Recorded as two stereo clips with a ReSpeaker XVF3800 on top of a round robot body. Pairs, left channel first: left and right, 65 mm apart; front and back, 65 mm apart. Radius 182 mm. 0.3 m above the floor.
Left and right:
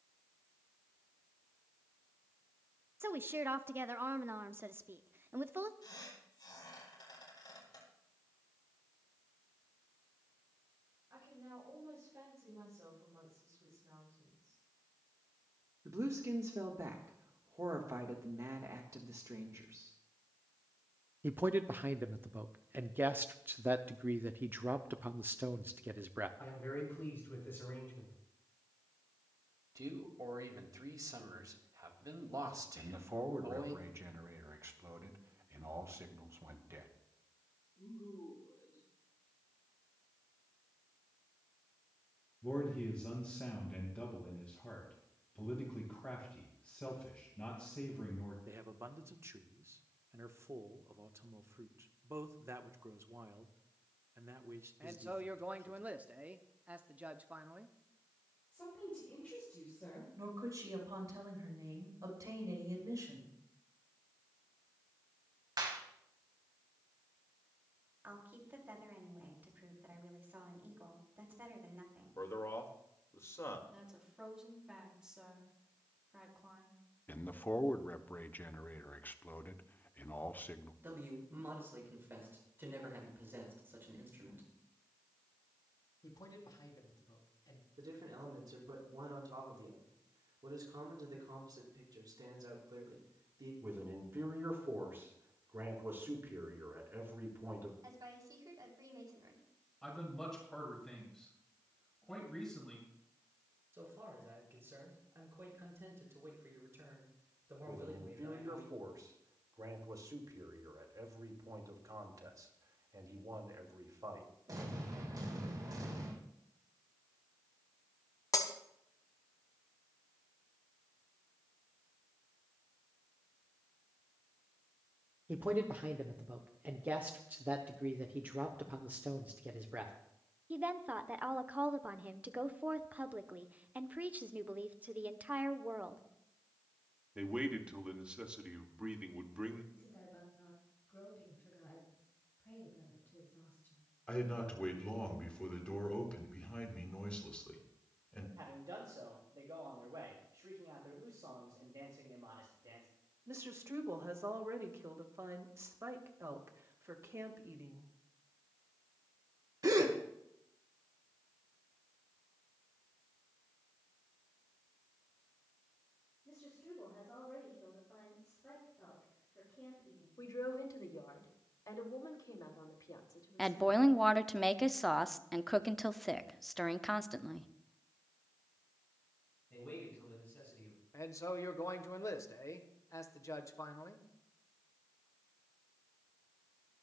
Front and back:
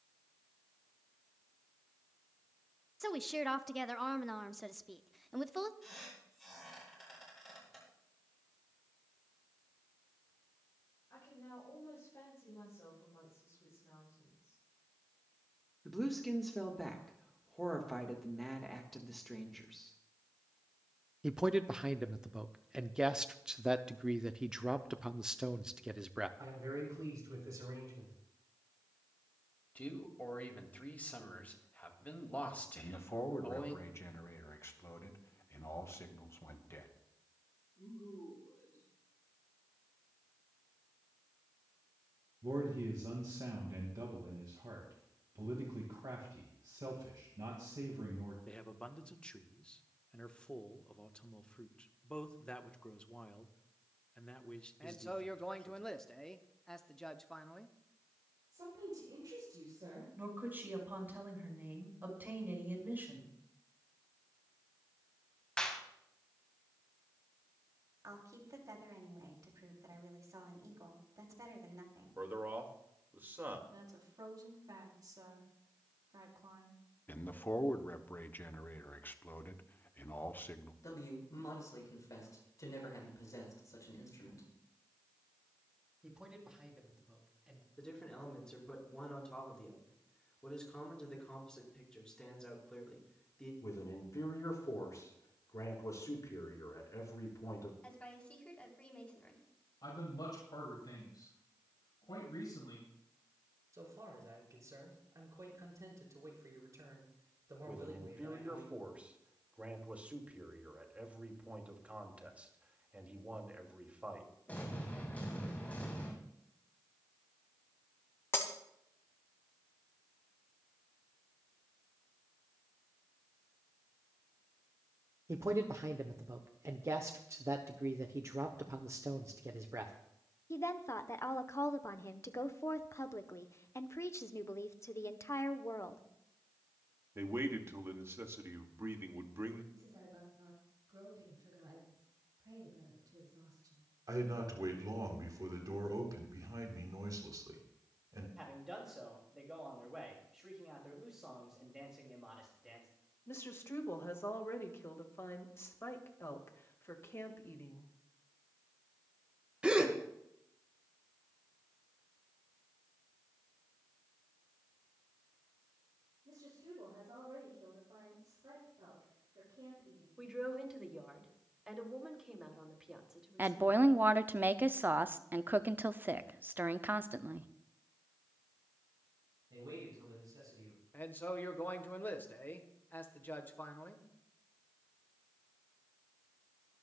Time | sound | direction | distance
3.0 | a woman speaking | 90° right | 0.9 m
5.8 | a squeak | 90° left | 8.5 m
11.1 | a woman speaking | 45° right | 8 m
15.8 | a woman speaking | 85° right | 1.8 m
21.2 | a man speaking | 105° right | 0.9 m
26.4 | a man speaking | 150° left | 6.5 m
29.8 | a man speaking | 65° right | 2.5 m
32.8 | a man speaking | 45° right | 2.5 m
37.8 | a woman speaking | 50° left | 5.5 m
42.4 | a man speaking | 160° left | 2.5 m
48.5 | a man speaking | 70° right | 1.5 m
54.8 | a man speaking | 70° right | 1.0 m
58.5 | a woman speaking | 160° left | 7.5 m
60.2 | a woman speaking | 120° right | 5.5 m
65.6 | a clap | 75° right | 2.5 m
68.0 | a woman speaking | 150° right | 3.5 m
72.2 | a man speaking | 125° left | 2.5 m
73.7 | a woman speaking | 170° right | 4 m
77.1 | a man speaking | 45° left | 1.2 m
80.8 | a man speaking | 35° right | 7 m
86.0 | a man speaking | 100° left | 3.5 m
87.8 | a man speaking | 80° right | 5.5 m
93.6 | a man speaking | 35° right | 5 m
97.8 | a woman speaking | 70° right | 4 m
99.8 | a man speaking | 5° left | 6 m
103.7 | a man speaking | 140° right | 6 m
107.7 | a man speaking | 110° right | 2.5 m
114.5 | an explosion | 65° right | 4.5 m
118.3 | breaking glass | 55° left | 1.1 m
125.3 | a man speaking | 145° right | 1.2 m
130.5 | a woman speaking | 30° right | 1.3 m
137.2 | a man speaking | 155° right | 2.0 m
139.7 | a woman speaking | 150° left | 7 m
144.1 | a man speaking | 165° left | 3.5 m
148.4 | a man speaking | 100° right | 3 m
153.3 | a woman speaking | 45° right | 2 m
159.6 | a gasp | 105° right | 2 m
166.2 | a woman speaking | 165° left | 8 m
170.2 | a woman speaking | 100° left | 2.5 m
173.4 | a woman speaking | 175° left | 0.9 m
179.5 | a man speaking | 155° left | 9.5 m
180.9 | a man speaking | 55° left | 1.6 m